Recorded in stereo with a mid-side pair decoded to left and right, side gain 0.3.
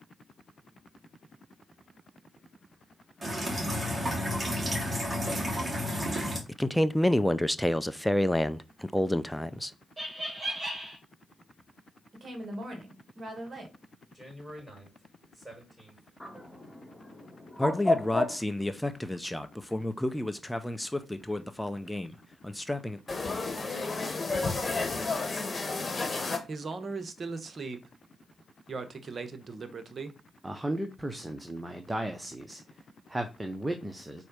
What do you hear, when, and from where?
3.2 s dripping: 30° right, 3 m
6.5 s a man speaking: straight ahead, 0.6 m
10.0 s laughter: 30° right, 2.5 m
12.1 s a woman speaking: 55° right, 2 m
14.1 s a man speaking: 20° right, 4.5 m
16.2 s a bird: 10° left, 2.5 m
17.6 s a man speaking: straight ahead, 0.8 m
23.1 s frying: 30° left, 1.8 m
26.5 s a man speaking: 60° right, 1.0 m
30.4 s a man speaking: 25° right, 0.9 m